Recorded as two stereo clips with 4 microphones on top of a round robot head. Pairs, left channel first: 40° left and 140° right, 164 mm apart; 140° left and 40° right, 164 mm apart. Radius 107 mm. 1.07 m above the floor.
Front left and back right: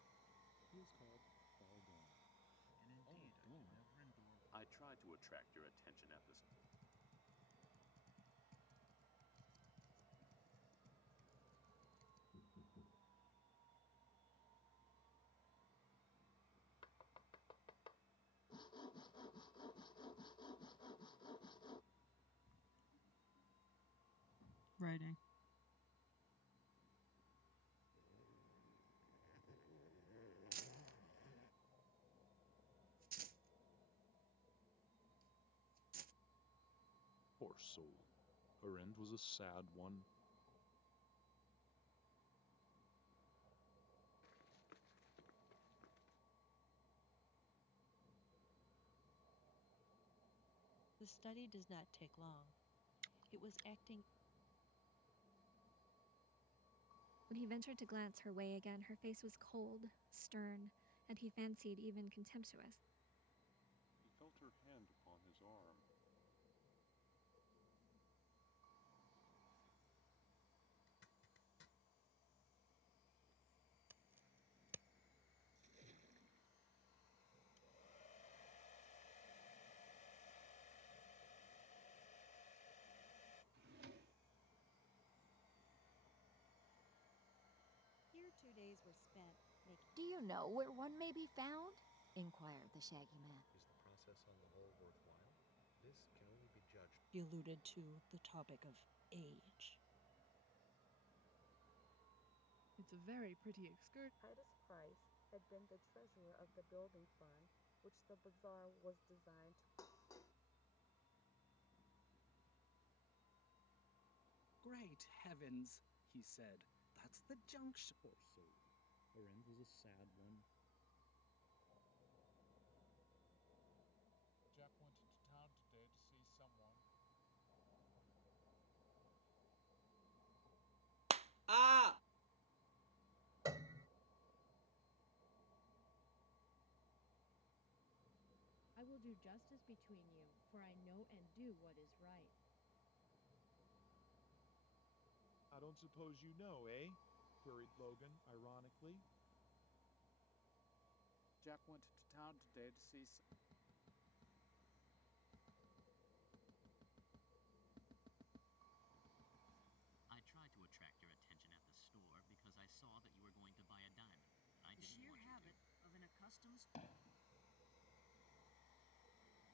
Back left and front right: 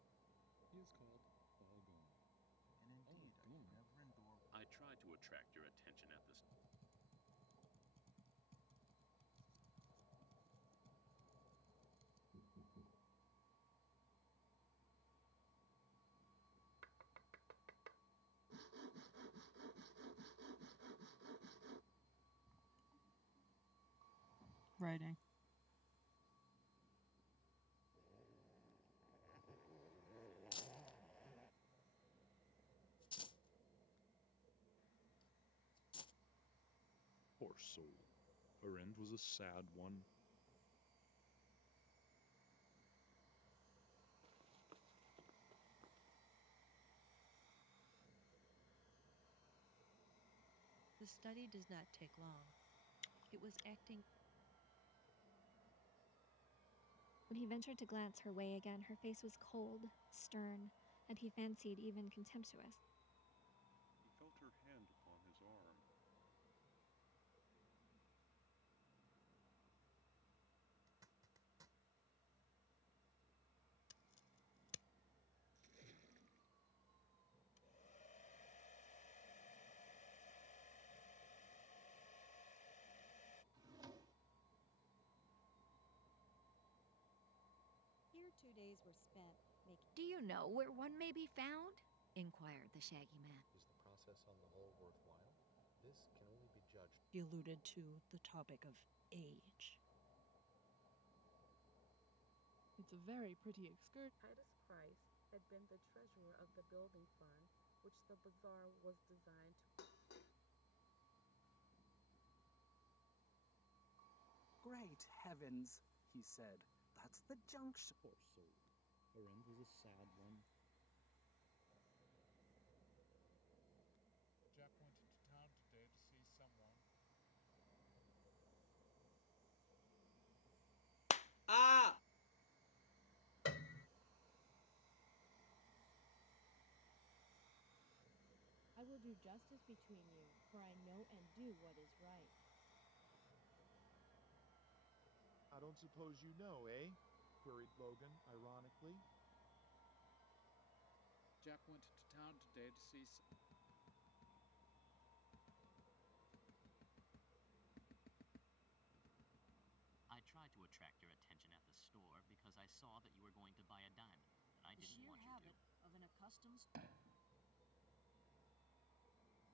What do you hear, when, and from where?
0.7 s a man speaking: 15° right
2.8 s a man speaking: 70° left
4.5 s a man speaking: 30° right
6.5 s typing on a keyboard: 100° right
12.3 s knocking: straight ahead
16.8 s knocking: 20° right
18.5 s sawing: 20° right
22.5 s writing: 45° left
27.9 s a zipper: 55° left
30.5 s crumpling: 165° right
37.4 s a man speaking: 100° left
44.2 s running footsteps: 15° left; by 46.2 s 20° left
51.0 s a woman speaking: 10° right
53.0 s chewing: 175° right
57.3 s a woman speaking: 175° right
64.0 s a man speaking: 20° right
70.9 s a zipper: 30° left
73.9 s scissors: 145° left
75.5 s a splash: 90° right
77.6 s a hair dryer: 90° left
83.5 s a drawer: 110° right
88.1 s a woman speaking: 85° left
90.0 s a woman speaking: 70° right
93.5 s a man speaking: 20° left
97.1 s a woman speaking: 85° right
102.8 s a woman speaking: 100° right
104.2 s a woman speaking: 30° right
109.8 s dishes clattering: 115° left
114.6 s a man speaking: 65° left
118.0 s a man speaking: 10° left
124.5 s a man speaking: 100° left
131.1 s a scream: 175° left
133.4 s a piano: 150° left
138.8 s a woman speaking: 10° left
145.5 s a man speaking: 5° left
151.4 s a man speaking: 115° left
153.3 s tapping: 160° left
160.1 s a man speaking: 45° left
164.8 s a woman speaking: 20° left
166.8 s hammering: 10° right